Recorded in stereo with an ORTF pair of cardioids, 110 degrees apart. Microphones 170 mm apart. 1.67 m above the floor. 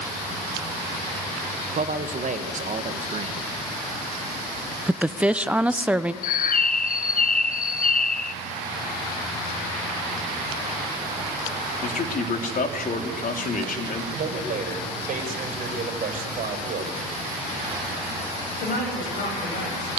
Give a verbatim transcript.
Twelve hours away was all that was green. Put the fish on a serving. Mister T-Bird stopped short in consternation and a moment later, Kate sent her to the fresh supply of food. Tonight was not the night.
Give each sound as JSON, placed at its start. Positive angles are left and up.
{"t": 1.8, "sound": "a man speaking", "azimuth_deg": -45, "distance_m": 2.0}
{"t": 4.9, "sound": "a woman speaking", "azimuth_deg": -5, "distance_m": 0.9}
{"t": 6.2, "sound": "a bird", "azimuth_deg": 55, "distance_m": 0.7}
{"t": 11.8, "sound": "a man speaking", "azimuth_deg": 55, "distance_m": 3.5}
{"t": 14.1, "sound": "a man speaking", "azimuth_deg": -55, "distance_m": 6.0}
{"t": 18.6, "sound": "a woman speaking", "azimuth_deg": 60, "distance_m": 8.5}